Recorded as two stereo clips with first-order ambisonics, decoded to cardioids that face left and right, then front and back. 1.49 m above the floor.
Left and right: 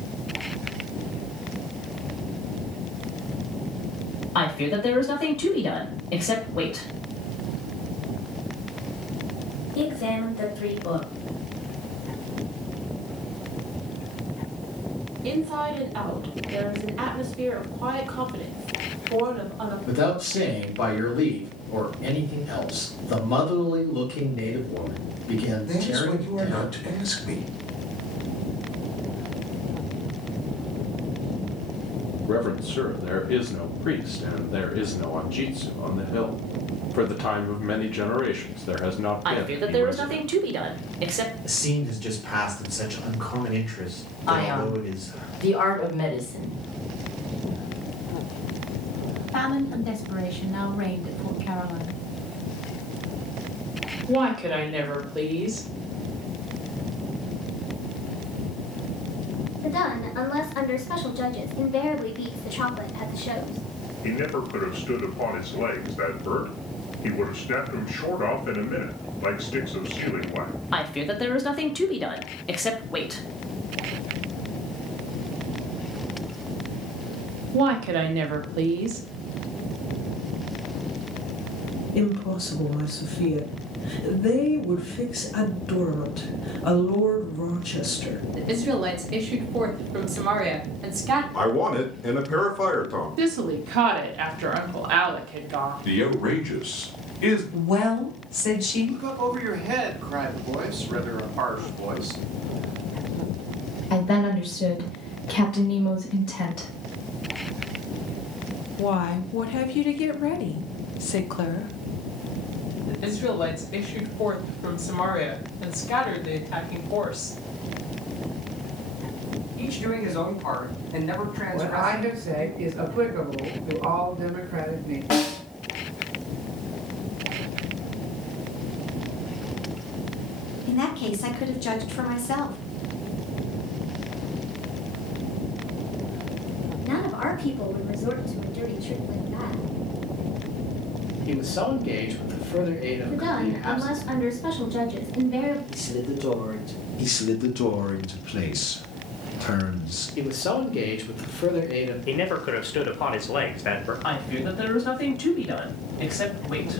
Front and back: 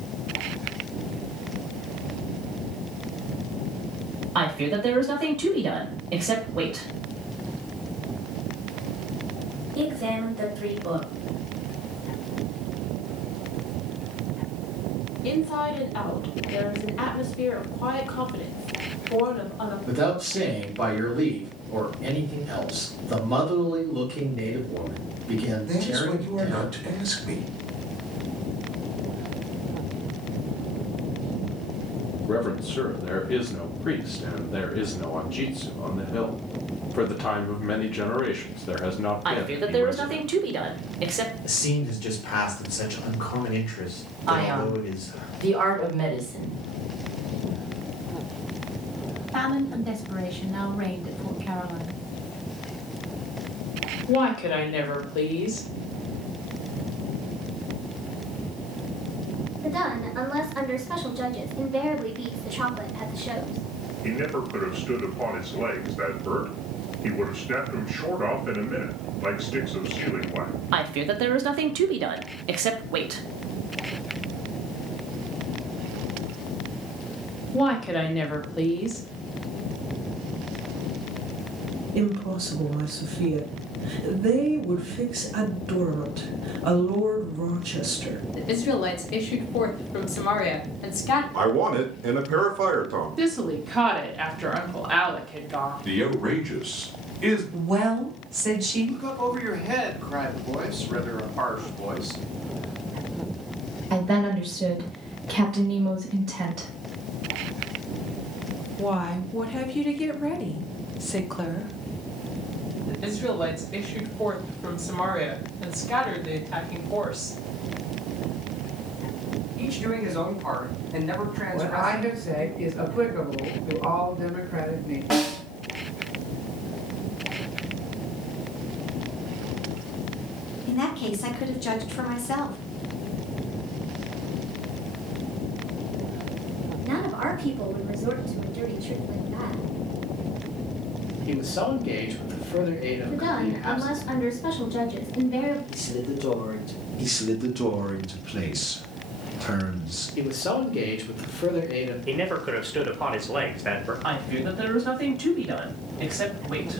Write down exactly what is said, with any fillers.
I fear that there is nothing to be done, except wait. Examine the three books. Inside and out, there is an atmosphere of quiet confidence, born of unap- Without saying, by your leave, or anything else, the motherly-looking native woman began That's tearing what you are not to ask me. Reverend sir, there is no priest, and there is no Anjitsu on the hill. For the time of many generations, there has not been I fear that there is nothing to be done, except... The scene has just passed of such uncommon interest, although it is... The art of medicine. Famine and desperation now reigned at Fort Caroline. Why could I never please? The dun, unless under special judges, invariably beats the chocolate at the shows. He never could have stood upon his legs, that bird. He would have snapped them short off in a minute, like sticks of sealing wax. I fear that there is nothing to be done, except wait. Why could I never please? Impossible, my Sophia. They would fix a Dormant, a Lord Rochester. The Israelites issued forth from Samaria and scattered. I want it in a pair of fire tongs. Cicely caught it after Uncle Alec had gone. The outrageous is... Well, said she. Look up over your head, cried the voice, rather a harsh voice. I then understood Captain Nemo's intent. Why, what have you to get ready? Said Clara. The Israelites issued forth from Samaria and scattered the attacking force. Each doing his own part and never transgressing. What I have said is applicable to all democratic nations. In that case, I could have judged for myself. None of our people would resort to a dirty trick like that. He was so engaged with the further aid of the done, unless under special judges, invariably... He slid the door into... He slid the door into place. Turns. He was so engaged with the further aid of... He never could have stood upon his legs, that bird. I fear that there is nothing to be done, except wait.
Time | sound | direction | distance
4.3 | a woman speaking | 120° left | 1.9 m
9.8 | a woman speaking | 110° left | 1.5 m
15.2 | a woman speaking | 40° right | 1.1 m
19.9 | a man speaking | 105° left | 1.5 m
25.7 | a man speaking | 130° left | 1.8 m
32.3 | a man speaking | 65° left | 0.5 m
39.2 | a woman speaking | 120° right | 0.7 m
41.4 | a man speaking | 5° left | 0.9 m
44.3 | a man speaking | 120° left | 1.6 m
49.3 | a woman speaking | 105° left | 1.9 m
54.1 | a woman speaking | 10° right | 1.1 m
59.6 | a woman speaking | 100° left | 1.4 m
64.0 | a man speaking | 95° left | 1.1 m
70.7 | a woman speaking | 170° left | 0.5 m
77.5 | a woman speaking | 75° right | 0.5 m
82.0 | a woman speaking | 145° left | 1.3 m
88.3 | a woman speaking | 30° right | 0.7 m
91.3 | a man speaking | 150° left | 0.8 m
93.2 | a woman speaking | 95° right | 0.7 m
95.8 | a man speaking | 100° left | 1.2 m
97.5 | a woman speaking | 110° left | 1.7 m
98.9 | a man speaking | 110° right | 1.0 m
103.9 | a woman speaking | 110° left | 1.8 m
108.8 | a woman speaking | 80° left | 0.5 m
112.9 | a woman speaking | 100° left | 1.7 m
119.6 | a man speaking | 85° left | 2.0 m
121.5 | a man speaking | 105° right | 1.1 m
125.1 | a snare drum | 90° left | 1.2 m
130.7 | a woman speaking | 55° left | 0.9 m
136.8 | a woman speaking | 140° left | 1.2 m
141.3 | a man speaking | 40° left | 1.0 m
143.1 | a woman speaking | 25° left | 1.1 m
145.7 | a man speaking | 30° left | 1.0 m
147.0 | a man speaking | 90° left | 0.7 m
150.2 | a man speaking | 50° left | 0.8 m
152.1 | a man speaking | 95° left | 0.6 m
154.0 | a woman speaking | 125° left | 1.9 m